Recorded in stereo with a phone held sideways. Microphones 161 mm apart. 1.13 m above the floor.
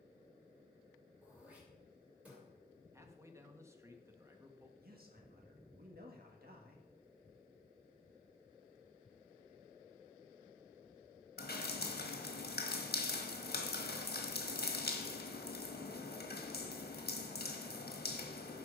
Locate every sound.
1.2 s throat clearing: 10° right (ahead or behind), 3 m
2.9 s a man speaking: 15° right (ahead or behind), 1.1 m
4.8 s a man speaking: 75° right (ahead or behind), 1.7 m
11.4 s dripping: 85° left, 1.3 m